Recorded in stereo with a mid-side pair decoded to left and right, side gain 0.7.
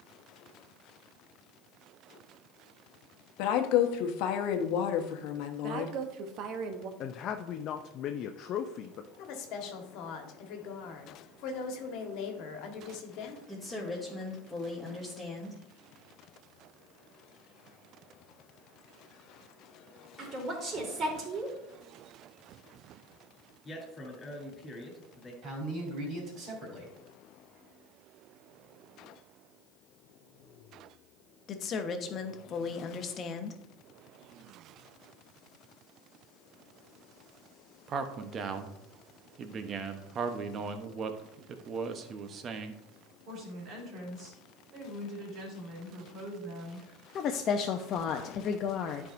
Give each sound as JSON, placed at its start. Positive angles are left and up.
{"t": 3.4, "sound": "a woman speaking", "azimuth_deg": 70, "distance_m": 1.0}
{"t": 5.6, "sound": "a woman speaking", "azimuth_deg": -55, "distance_m": 0.9}
{"t": 7.0, "sound": "a man speaking", "azimuth_deg": 45, "distance_m": 0.5}
{"t": 9.2, "sound": "a woman speaking", "azimuth_deg": 65, "distance_m": 1.4}
{"t": 13.5, "sound": "a woman speaking", "azimuth_deg": 10, "distance_m": 2.5}
{"t": 20.2, "sound": "a woman speaking", "azimuth_deg": -40, "distance_m": 3.0}
{"t": 23.6, "sound": "a man speaking", "azimuth_deg": 25, "distance_m": 3.0}
{"t": 25.4, "sound": "a man speaking", "azimuth_deg": -50, "distance_m": 4.0}
{"t": 31.5, "sound": "a woman speaking", "azimuth_deg": 40, "distance_m": 1.1}
{"t": 37.9, "sound": "a man speaking", "azimuth_deg": -40, "distance_m": 0.9}
{"t": 43.2, "sound": "a woman speaking", "azimuth_deg": -50, "distance_m": 4.0}
{"t": 47.1, "sound": "a woman speaking", "azimuth_deg": 40, "distance_m": 0.6}